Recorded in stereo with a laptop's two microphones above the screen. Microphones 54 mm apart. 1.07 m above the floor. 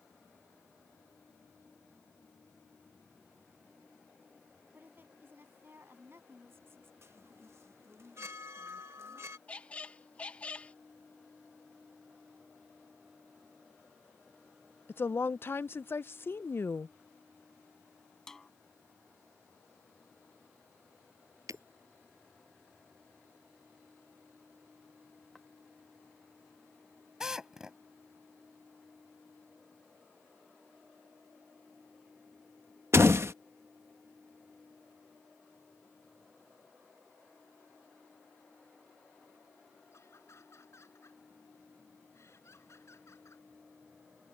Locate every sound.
4.7 s a woman speaking: 40° right (ahead or behind); by 6.9 s 50° right (ahead or behind)
7.0 s a chime: 55° right (ahead or behind)
9.5 s a squeak: 25° left (ahead or behind)
14.9 s a woman speaking: 45° left (ahead or behind)
18.3 s a snare drum: 10° left (ahead or behind)
21.5 s breaking glass: 80° right
25.4 s footsteps: centre (ahead or behind)
27.2 s a drill: 10° right (ahead or behind)
32.9 s a door slam: 55° right (ahead or behind)
39.9 s laughter: 60° left (ahead or behind)